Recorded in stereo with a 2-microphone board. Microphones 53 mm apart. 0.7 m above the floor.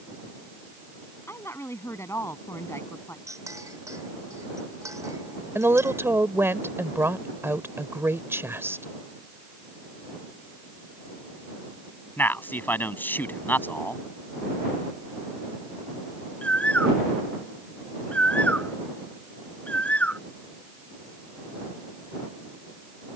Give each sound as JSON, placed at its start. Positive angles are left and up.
{"t": 1.3, "sound": "a woman speaking", "side_deg": 55}
{"t": 3.3, "sound": "a clink", "side_deg": -75}
{"t": 5.5, "sound": "a woman speaking", "side_deg": -50}
{"t": 12.2, "sound": "a man speaking", "side_deg": 40}
{"t": 16.4, "sound": "a bird", "side_deg": 25}